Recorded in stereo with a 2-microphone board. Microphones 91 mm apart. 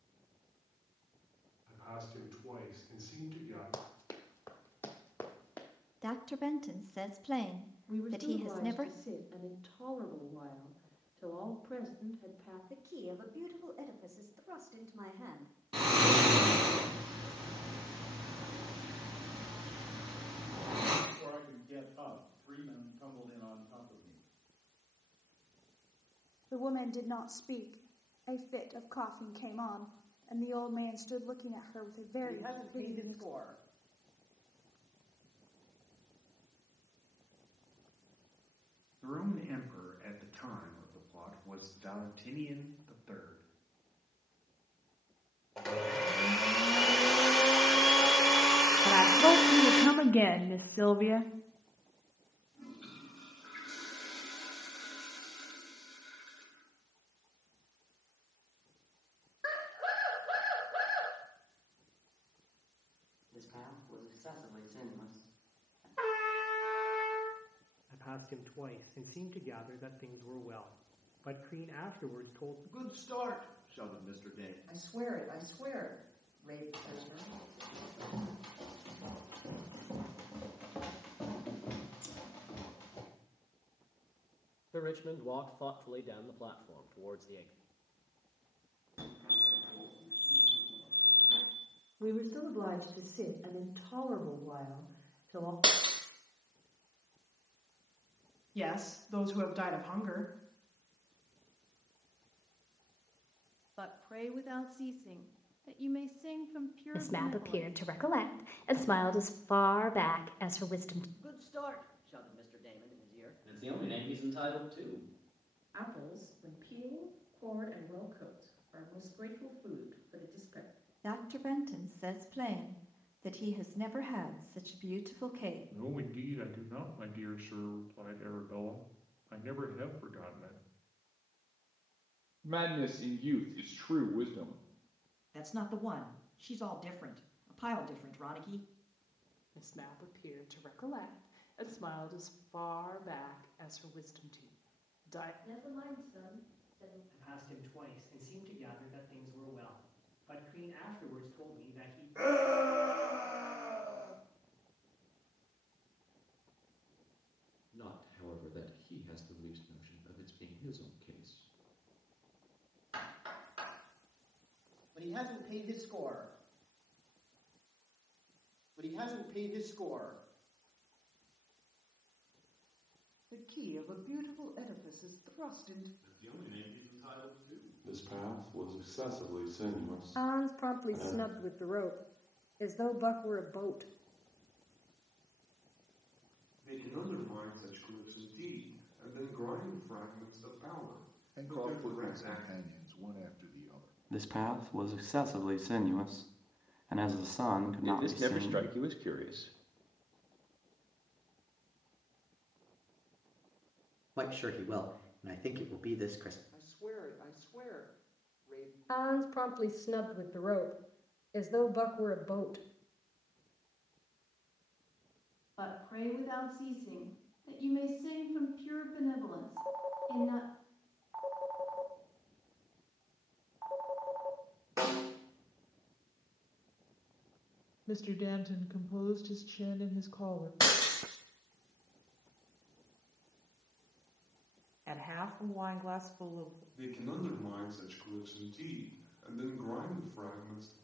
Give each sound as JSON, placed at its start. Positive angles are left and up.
{"t": 1.7, "sound": "a man speaking", "side_deg": -75, "distance_m": 5.0}
{"t": 3.7, "sound": "running footsteps", "side_deg": 40, "distance_m": 1.1}
{"t": 6.0, "sound": "a woman speaking", "side_deg": 0, "distance_m": 0.6}
{"t": 7.9, "sound": "a woman speaking", "side_deg": -5, "distance_m": 1.9}
{"t": 12.7, "sound": "a woman speaking", "side_deg": -35, "distance_m": 1.3}
{"t": 15.7, "sound": "snoring", "side_deg": -80, "distance_m": 3.5}
{"t": 21.1, "sound": "a man speaking", "side_deg": -75, "distance_m": 4.5}
{"t": 26.5, "sound": "a woman speaking", "side_deg": 40, "distance_m": 0.6}
{"t": 32.2, "sound": "a man speaking", "side_deg": -15, "distance_m": 1.1}
{"t": 39.0, "sound": "a man speaking", "side_deg": -15, "distance_m": 1.2}
{"t": 45.6, "sound": "a blender", "side_deg": 5, "distance_m": 1.9}
{"t": 48.9, "sound": "a woman speaking", "side_deg": 20, "distance_m": 0.5}
{"t": 52.5, "sound": "a toilet flushing", "side_deg": 5, "distance_m": 3.0}
{"t": 59.4, "sound": "a scream", "side_deg": -70, "distance_m": 2.5}
{"t": 63.3, "sound": "a man speaking", "side_deg": -10, "distance_m": 4.0}
{"t": 66.0, "sound": "a trumpet", "side_deg": 0, "distance_m": 1.4}
{"t": 67.9, "sound": "a man speaking", "side_deg": 20, "distance_m": 0.6}
{"t": 72.7, "sound": "a man speaking", "side_deg": 15, "distance_m": 1.2}
{"t": 74.7, "sound": "a woman speaking", "side_deg": -55, "distance_m": 2.0}
{"t": 76.7, "sound": "running footsteps", "side_deg": -80, "distance_m": 5.5}
{"t": 82.0, "sound": "scissors", "side_deg": -35, "distance_m": 1.4}
{"t": 84.7, "sound": "a man speaking", "side_deg": 35, "distance_m": 0.6}
{"t": 89.0, "sound": "a fire alarm", "side_deg": -30, "distance_m": 4.0}
{"t": 92.0, "sound": "a woman speaking", "side_deg": -25, "distance_m": 1.9}
{"t": 95.6, "sound": "breaking glass", "side_deg": -60, "distance_m": 0.7}
{"t": 98.5, "sound": "a woman speaking", "side_deg": -5, "distance_m": 1.2}
{"t": 103.8, "sound": "a woman speaking", "side_deg": -5, "distance_m": 0.7}
{"t": 106.9, "sound": "a woman speaking", "side_deg": 25, "distance_m": 0.6}
{"t": 111.2, "sound": "a man speaking", "side_deg": 0, "distance_m": 1.1}
{"t": 113.4, "sound": "a man speaking", "side_deg": -75, "distance_m": 5.5}
{"t": 115.7, "sound": "a woman speaking", "side_deg": -50, "distance_m": 3.0}
{"t": 121.0, "sound": "a woman speaking", "side_deg": -25, "distance_m": 0.9}
{"t": 125.7, "sound": "a man speaking", "side_deg": -20, "distance_m": 1.4}
{"t": 132.4, "sound": "a man speaking", "side_deg": -55, "distance_m": 0.8}
{"t": 135.3, "sound": "a man speaking", "side_deg": 0, "distance_m": 1.1}
{"t": 139.6, "sound": "a woman speaking", "side_deg": 45, "distance_m": 0.9}
{"t": 145.4, "sound": "a woman speaking", "side_deg": -80, "distance_m": 5.5}
{"t": 147.1, "sound": "a man speaking", "side_deg": 5, "distance_m": 6.0}
{"t": 152.2, "sound": "a shout", "side_deg": -30, "distance_m": 3.5}
{"t": 157.7, "sound": "a man speaking", "side_deg": 55, "distance_m": 3.0}
{"t": 162.9, "sound": "knocking", "side_deg": -80, "distance_m": 6.0}
{"t": 164.9, "sound": "a man speaking", "side_deg": -50, "distance_m": 2.0}
{"t": 168.8, "sound": "a man speaking", "side_deg": -65, "distance_m": 2.0}
{"t": 173.3, "sound": "a woman speaking", "side_deg": -55, "distance_m": 1.4}
{"t": 176.0, "sound": "a man speaking", "side_deg": -65, "distance_m": 5.5}
{"t": 177.8, "sound": "a man speaking", "side_deg": -70, "distance_m": 2.5}
{"t": 180.2, "sound": "a woman speaking", "side_deg": 30, "distance_m": 0.5}
{"t": 186.6, "sound": "a man speaking", "side_deg": -20, "distance_m": 4.0}
{"t": 191.4, "sound": "a man speaking", "side_deg": -45, "distance_m": 1.0}
{"t": 194.1, "sound": "a man speaking", "side_deg": -20, "distance_m": 0.9}
{"t": 197.8, "sound": "a man speaking", "side_deg": -55, "distance_m": 0.8}
{"t": 204.2, "sound": "a man speaking", "side_deg": -30, "distance_m": 1.3}
{"t": 206.5, "sound": "a woman speaking", "side_deg": 20, "distance_m": 1.7}
{"t": 208.9, "sound": "a woman speaking", "side_deg": 40, "distance_m": 0.8}
{"t": 215.6, "sound": "a woman speaking", "side_deg": 50, "distance_m": 3.0}
{"t": 219.6, "sound": "a phone ringing", "side_deg": -20, "distance_m": 1.1}
{"t": 224.8, "sound": "a snare drum", "side_deg": -40, "distance_m": 5.5}
{"t": 227.9, "sound": "a woman speaking", "side_deg": 40, "distance_m": 0.7}
{"t": 230.6, "sound": "breaking glass", "side_deg": 45, "distance_m": 2.0}
{"t": 234.9, "sound": "a woman speaking", "side_deg": -30, "distance_m": 0.9}
{"t": 236.7, "sound": "a man speaking", "side_deg": -5, "distance_m": 2.5}